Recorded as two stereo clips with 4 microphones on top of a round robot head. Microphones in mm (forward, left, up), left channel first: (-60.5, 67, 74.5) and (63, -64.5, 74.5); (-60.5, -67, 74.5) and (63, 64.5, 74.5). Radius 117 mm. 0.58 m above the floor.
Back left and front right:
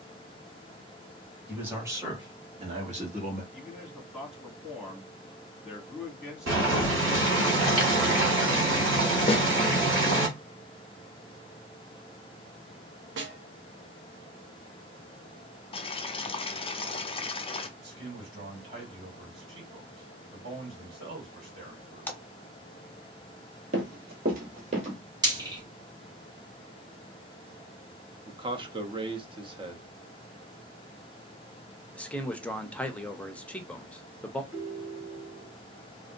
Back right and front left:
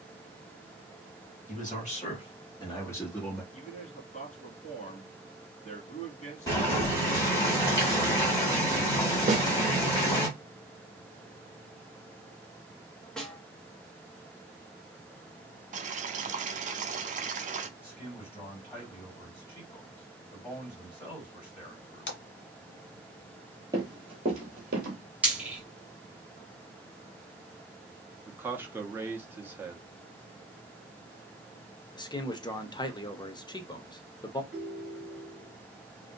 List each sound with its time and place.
1.5 s a man speaking: 125° right, 1.6 m; by 3.4 s 50° right, 1.6 m
3.5 s a man speaking: 130° right, 1.5 m
6.5 s boiling: 60° right, 1.6 m
9.3 s a snare drum: 85° left, 0.7 m
13.2 s a snare drum: 45° right, 0.8 m
15.7 s boiling: 80° left, 0.5 m
17.8 s a man speaking: 65° right, 1.9 m
22.1 s a splash: 145° right, 0.6 m
23.7 s running footsteps: 25° right, 1.0 m; by 25.0 s 10° left, 1.2 m
25.2 s frying: 25° right, 1.2 m
28.3 s a man speaking: 20° right, 0.8 m
31.9 s a man speaking: 155° right, 0.6 m
34.5 s a ringtone: 25° left, 1.0 m